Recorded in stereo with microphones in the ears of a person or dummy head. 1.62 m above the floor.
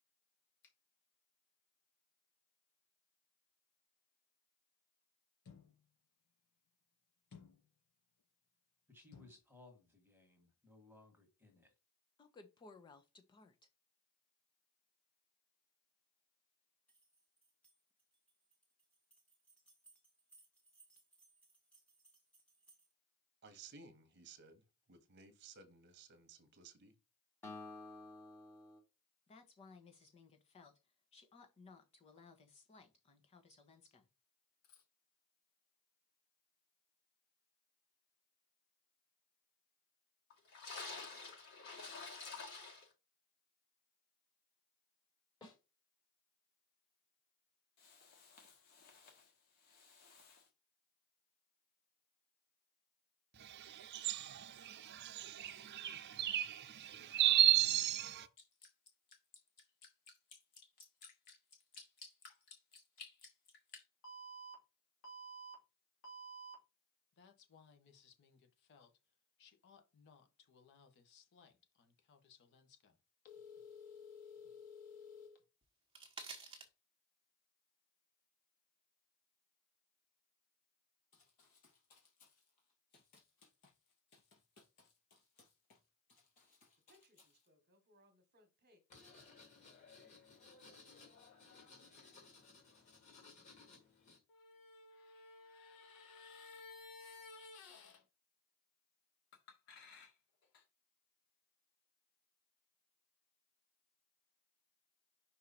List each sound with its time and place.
0.6 s a finger snap: 60° left (ahead or behind), 2.5 m
5.5 s a thud: 65° left (ahead or behind), 3.5 m
8.9 s a man speaking: 10° right (ahead or behind), 1.6 m
12.2 s a woman speaking: 25° left (ahead or behind), 1.0 m
16.9 s keys jangling: 5° left (ahead or behind), 0.7 m
23.4 s a man speaking: 50° right (ahead or behind), 1.2 m
27.4 s a guitar: 10° left (ahead or behind), 1.3 m
29.3 s a woman speaking: 30° left (ahead or behind), 1.3 m
34.6 s a dropped coin: 60° left (ahead or behind), 3.5 m
40.3 s a splash: 65° left (ahead or behind), 4 m
45.4 s a snare drum: 20° left (ahead or behind), 2.5 m
47.8 s a whoosh: 45° left (ahead or behind), 1.4 m
53.3 s a bird: 55° right (ahead or behind), 0.5 m
58.4 s dripping: 35° left (ahead or behind), 1.2 m
64.0 s an alarm: 80° left, 3 m
67.1 s a woman speaking: 55° left (ahead or behind), 1.4 m
73.2 s a phone ringing: 40° left (ahead or behind), 1.8 m
75.6 s a crack: 25° right (ahead or behind), 1.2 m
81.1 s running footsteps: 40° left (ahead or behind), 3 m; by 87.5 s 35° left (ahead or behind), 2.5 m
86.8 s a woman speaking: 45° right (ahead or behind), 1.5 m
88.9 s writing: 35° left (ahead or behind), 2 m
94.3 s a squeak: 60° left (ahead or behind), 1.3 m
99.3 s a clink: 55° left (ahead or behind), 1.8 m